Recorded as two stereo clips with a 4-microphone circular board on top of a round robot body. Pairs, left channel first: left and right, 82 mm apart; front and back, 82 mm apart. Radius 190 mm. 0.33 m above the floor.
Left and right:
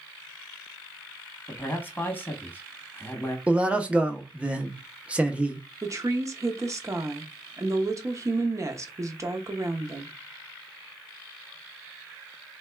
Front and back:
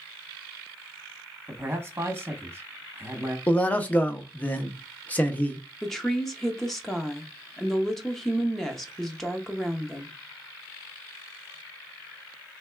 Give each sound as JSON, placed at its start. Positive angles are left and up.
{"t": 1.5, "sound": "a man speaking", "azimuth_deg": 140, "distance_m": 1.3}
{"t": 3.5, "sound": "a man speaking", "azimuth_deg": -35, "distance_m": 0.9}
{"t": 5.8, "sound": "a woman speaking", "azimuth_deg": -85, "distance_m": 0.9}